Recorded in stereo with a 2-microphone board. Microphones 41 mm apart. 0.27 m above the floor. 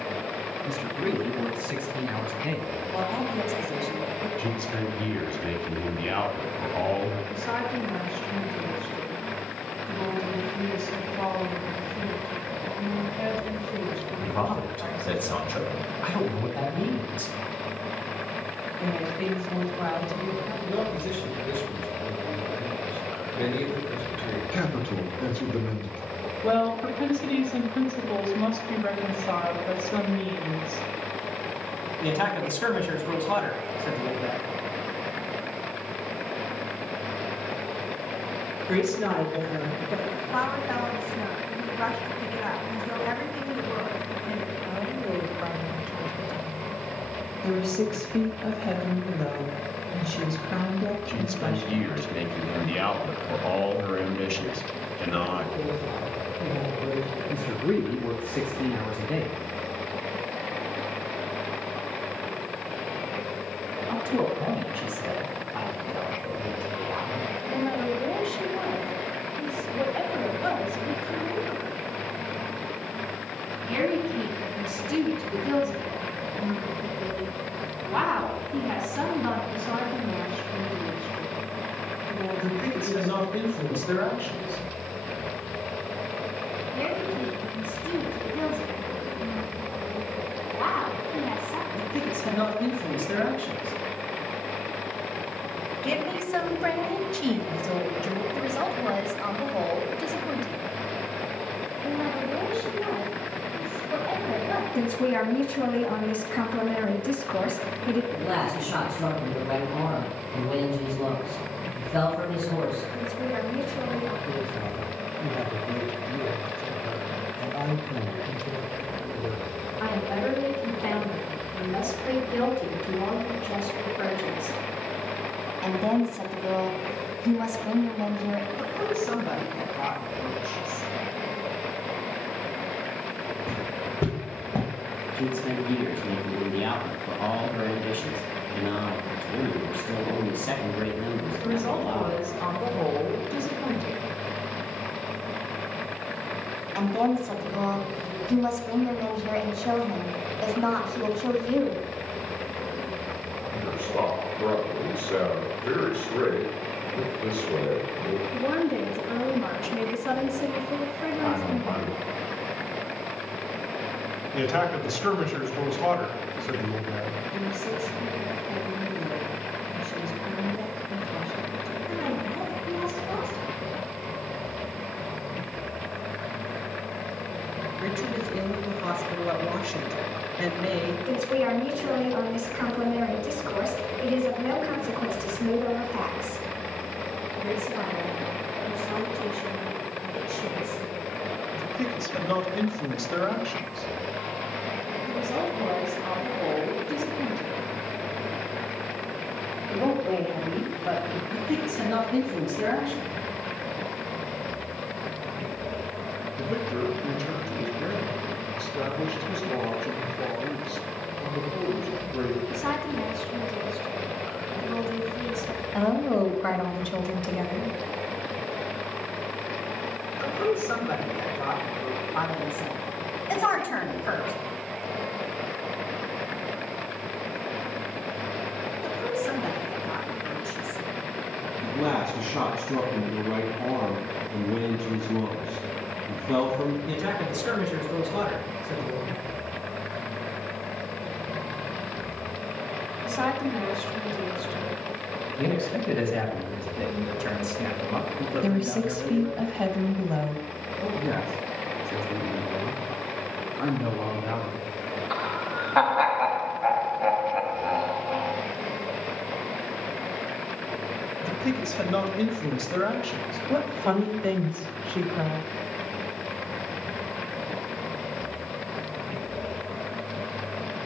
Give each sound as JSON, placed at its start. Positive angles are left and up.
{"t": 0.7, "sound": "a man speaking", "side_deg": -5, "distance_m": 1.2}
{"t": 2.9, "sound": "a woman speaking", "side_deg": 0, "distance_m": 1.9}
{"t": 4.4, "sound": "a man speaking", "side_deg": 30, "distance_m": 1.3}
{"t": 7.3, "sound": "a woman speaking", "side_deg": 20, "distance_m": 2.0}
{"t": 14.2, "sound": "a man speaking", "side_deg": 45, "distance_m": 1.7}
{"t": 18.8, "sound": "a woman speaking", "side_deg": -10, "distance_m": 1.8}
{"t": 20.6, "sound": "a man speaking", "side_deg": 55, "distance_m": 3.5}
{"t": 24.5, "sound": "a man speaking", "side_deg": 30, "distance_m": 1.6}
{"t": 26.4, "sound": "a woman speaking", "side_deg": 30, "distance_m": 1.7}
{"t": 32.0, "sound": "a man speaking", "side_deg": 45, "distance_m": 1.7}
{"t": 38.7, "sound": "a woman speaking", "side_deg": -10, "distance_m": 3.0}
{"t": 40.1, "sound": "a woman speaking", "side_deg": 25, "distance_m": 1.9}
{"t": 44.6, "sound": "a woman speaking", "side_deg": -25, "distance_m": 1.0}
{"t": 47.4, "sound": "a woman speaking", "side_deg": 10, "distance_m": 1.1}
{"t": 51.1, "sound": "a man speaking", "side_deg": 20, "distance_m": 0.9}
{"t": 55.5, "sound": "a man speaking", "side_deg": 15, "distance_m": 3.5}
{"t": 57.3, "sound": "a man speaking", "side_deg": 40, "distance_m": 1.3}
{"t": 63.9, "sound": "a man speaking", "side_deg": -30, "distance_m": 2.5}
{"t": 67.5, "sound": "a woman speaking", "side_deg": 20, "distance_m": 1.2}
{"t": 73.7, "sound": "a woman speaking", "side_deg": -15, "distance_m": 2.5}
{"t": 79.5, "sound": "a woman speaking", "side_deg": 30, "distance_m": 1.7}
{"t": 82.4, "sound": "a man speaking", "side_deg": 55, "distance_m": 3.5}
{"t": 86.8, "sound": "a woman speaking", "side_deg": 55, "distance_m": 1.7}
{"t": 91.7, "sound": "a man speaking", "side_deg": 40, "distance_m": 3.0}
{"t": 95.8, "sound": "a woman speaking", "side_deg": 20, "distance_m": 1.2}
{"t": 98.3, "sound": "a woman speaking", "side_deg": 15, "distance_m": 1.0}
{"t": 101.8, "sound": "a woman speaking", "side_deg": 25, "distance_m": 1.7}
{"t": 104.8, "sound": "a woman speaking", "side_deg": 35, "distance_m": 1.8}
{"t": 108.1, "sound": "a man speaking", "side_deg": 20, "distance_m": 3.5}
{"t": 112.9, "sound": "a woman speaking", "side_deg": 0, "distance_m": 3.0}
{"t": 114.3, "sound": "a man speaking", "side_deg": 25, "distance_m": 1.4}
{"t": 119.8, "sound": "a woman speaking", "side_deg": 60, "distance_m": 2.5}
{"t": 125.6, "sound": "a woman speaking", "side_deg": -5, "distance_m": 1.4}
{"t": 128.6, "sound": "a woman speaking", "side_deg": 30, "distance_m": 4.5}
{"t": 133.5, "sound": "footsteps", "side_deg": 55, "distance_m": 3.5}
{"t": 135.2, "sound": "a man speaking", "side_deg": 45, "distance_m": 1.4}
{"t": 141.4, "sound": "a woman speaking", "side_deg": 60, "distance_m": 2.0}
{"t": 146.8, "sound": "a woman speaking", "side_deg": -5, "distance_m": 1.5}
{"t": 153.5, "sound": "a man speaking", "side_deg": 50, "distance_m": 3.5}
{"t": 158.3, "sound": "a woman speaking", "side_deg": 5, "distance_m": 2.0}
{"t": 161.2, "sound": "a man speaking", "side_deg": 55, "distance_m": 1.6}
{"t": 164.3, "sound": "a man speaking", "side_deg": -5, "distance_m": 1.5}
{"t": 167.3, "sound": "a woman speaking", "side_deg": -5, "distance_m": 4.0}
{"t": 171.9, "sound": "a woman speaking", "side_deg": 20, "distance_m": 3.0}
{"t": 177.8, "sound": "a woman speaking", "side_deg": -10, "distance_m": 1.0}
{"t": 181.1, "sound": "a woman speaking", "side_deg": -25, "distance_m": 2.5}
{"t": 187.4, "sound": "a woman speaking", "side_deg": 20, "distance_m": 4.0}
{"t": 191.5, "sound": "a man speaking", "side_deg": 0, "distance_m": 1.0}
{"t": 195.1, "sound": "a woman speaking", "side_deg": 5, "distance_m": 3.5}
{"t": 199.7, "sound": "a woman speaking", "side_deg": -5, "distance_m": 1.4}
{"t": 201.3, "sound": "a man speaking", "side_deg": -5, "distance_m": 2.5}
{"t": 206.4, "sound": "a man speaking", "side_deg": 10, "distance_m": 3.5}
{"t": 212.5, "sound": "a woman speaking", "side_deg": 5, "distance_m": 2.0}
{"t": 215.7, "sound": "a woman speaking", "side_deg": 20, "distance_m": 1.2}
{"t": 220.2, "sound": "a woman speaking", "side_deg": 55, "distance_m": 3.0}
{"t": 222.2, "sound": "a woman speaking", "side_deg": 50, "distance_m": 1.6}
{"t": 228.8, "sound": "a woman speaking", "side_deg": 25, "distance_m": 2.5}
{"t": 231.6, "sound": "a man speaking", "side_deg": 10, "distance_m": 1.8}
{"t": 236.8, "sound": "a man speaking", "side_deg": -15, "distance_m": 3.5}
{"t": 243.0, "sound": "a woman speaking", "side_deg": -20, "distance_m": 1.7}
{"t": 245.4, "sound": "a man speaking", "side_deg": 30, "distance_m": 1.6}
{"t": 246.8, "sound": "a man speaking", "side_deg": -15, "distance_m": 1.9}
{"t": 248.4, "sound": "a woman speaking", "side_deg": -20, "distance_m": 1.1}
{"t": 250.8, "sound": "a man speaking", "side_deg": -5, "distance_m": 3.0}
{"t": 255.1, "sound": "laughter", "side_deg": -15, "distance_m": 1.6}
{"t": 261.2, "sound": "a man speaking", "side_deg": 10, "distance_m": 1.1}
{"t": 263.5, "sound": "a woman speaking", "side_deg": -30, "distance_m": 1.0}